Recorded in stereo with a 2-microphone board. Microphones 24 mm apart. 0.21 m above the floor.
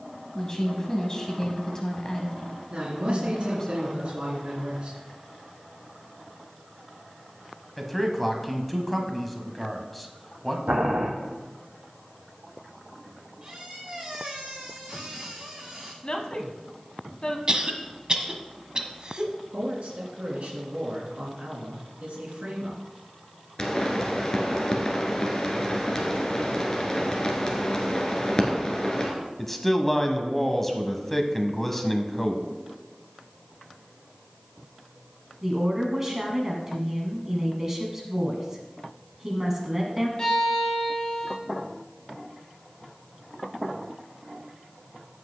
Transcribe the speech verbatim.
When she had finished, she gave the guitar to Agatha. Now, you must stay until I'm staying with us while you can rest. At three o'clock came two companies of the guards. One... Nothing. The Poland's declaration of war on Alma is a frame-up. It still lined the walls with a thick and glistening coat. The order was shouted out to him in a bishop's voice. He must let them...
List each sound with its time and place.
0.3 s a woman speaking: 25° left (ahead or behind), 1.1 m
2.7 s a man speaking: 50° right (ahead or behind), 2.5 m
7.8 s a man speaking: centre (ahead or behind), 1.1 m
10.7 s boiling: 85° right, 1.7 m
13.4 s a squeak: 40° right (ahead or behind), 3 m
16.0 s a woman speaking: 40° left (ahead or behind), 1.2 m
17.5 s a cough: 35° right (ahead or behind), 1.2 m
19.5 s a man speaking: 60° right (ahead or behind), 3 m
23.6 s a pop: 30° left (ahead or behind), 2.0 m
29.4 s a man speaking: 10° left (ahead or behind), 1.0 m
35.4 s a woman speaking: 20° right (ahead or behind), 1.9 m
40.2 s a violin: 30° left (ahead or behind), 1.4 m